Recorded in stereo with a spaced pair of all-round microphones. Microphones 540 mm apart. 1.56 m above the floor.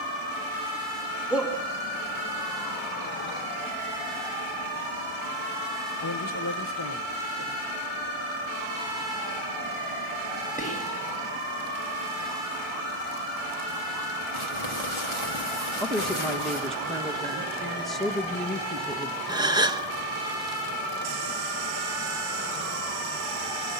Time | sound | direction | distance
1.3 | a shout | centre (ahead or behind) | 3 m
6.0 | a man speaking | 35° left (ahead or behind) | 1.7 m
10.6 | whispering | 15° left (ahead or behind) | 1.9 m
14.3 | crumpling | 60° left (ahead or behind) | 3 m
15.8 | a woman speaking | centre (ahead or behind) | 1.9 m
19.3 | a gasp | 5° right (ahead or behind) | 0.8 m